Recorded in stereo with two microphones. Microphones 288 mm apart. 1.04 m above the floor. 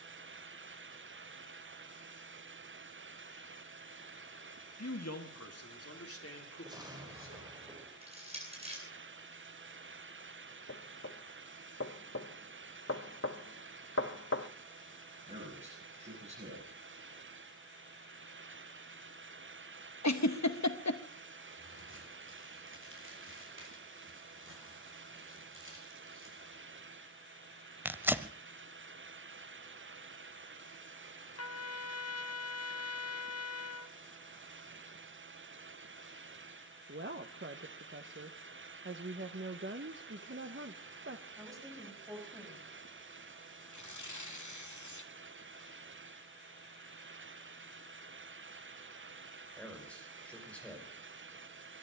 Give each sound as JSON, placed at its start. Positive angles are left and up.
{"t": 4.8, "sound": "a man speaking", "side_deg": 65, "distance_m": 2.0}
{"t": 6.7, "sound": "an explosion", "side_deg": -15, "distance_m": 4.0}
{"t": 8.0, "sound": "crushing", "side_deg": -20, "distance_m": 9.0}
{"t": 10.7, "sound": "knocking", "side_deg": 45, "distance_m": 0.9}
{"t": 15.2, "sound": "a man speaking", "side_deg": -25, "distance_m": 8.5}
{"t": 20.0, "sound": "a giggle", "side_deg": 65, "distance_m": 1.0}
{"t": 21.5, "sound": "a crack", "side_deg": -45, "distance_m": 6.0}
{"t": 27.9, "sound": "tearing paper", "side_deg": -5, "distance_m": 0.8}
{"t": 31.4, "sound": "a trumpet", "side_deg": 60, "distance_m": 0.9}
{"t": 36.9, "sound": "a woman speaking", "side_deg": -40, "distance_m": 0.9}
{"t": 41.4, "sound": "a woman speaking", "side_deg": -10, "distance_m": 5.5}
{"t": 43.7, "sound": "tearing paper", "side_deg": 80, "distance_m": 1.6}
{"t": 49.5, "sound": "a man speaking", "side_deg": 5, "distance_m": 5.0}